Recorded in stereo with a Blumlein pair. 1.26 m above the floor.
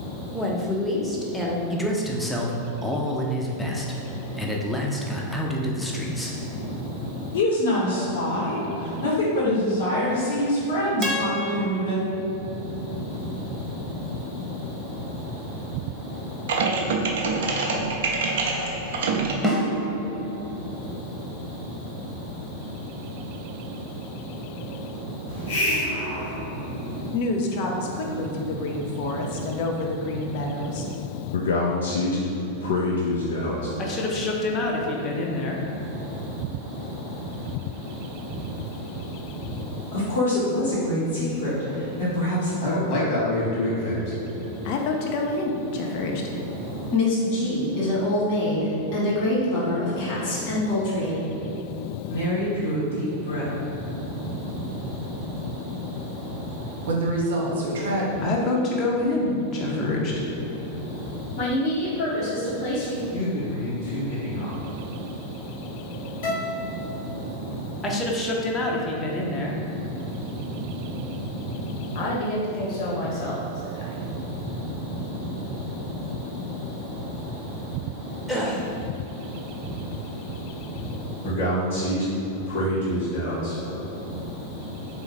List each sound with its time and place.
0.3 s a woman speaking: straight ahead, 0.8 m
1.7 s a man speaking: 5° left, 0.6 m
7.3 s a woman speaking: 65° left, 1.8 m
11.0 s a guitar: 15° right, 0.9 m
16.5 s typing on a keyboard: 55° right, 0.5 m
19.4 s a snare drum: 5° right, 0.9 m
25.3 s a hiss: 45° left, 2.0 m
27.1 s a woman speaking: 50° left, 0.6 m
31.3 s a man speaking: 65° left, 0.6 m
33.8 s a man speaking: 30° left, 0.7 m
39.9 s a woman speaking: 65° left, 1.7 m
42.6 s a man speaking: 45° left, 1.6 m
44.6 s a woman speaking: 45° left, 0.6 m
46.9 s a woman speaking: 45° left, 1.9 m
52.1 s a woman speaking: 65° left, 1.8 m
56.9 s a woman speaking: 60° right, 1.0 m
58.2 s a woman speaking: 35° left, 0.8 m
61.4 s a woman speaking: 50° left, 1.1 m
63.1 s a man speaking: 45° left, 1.2 m
66.2 s a guitar: 55° left, 1.9 m
67.8 s a man speaking: 20° left, 0.7 m
72.0 s a woman speaking: 40° left, 1.3 m
78.3 s a gasp: straight ahead, 0.8 m
81.2 s a man speaking: 50° left, 1.5 m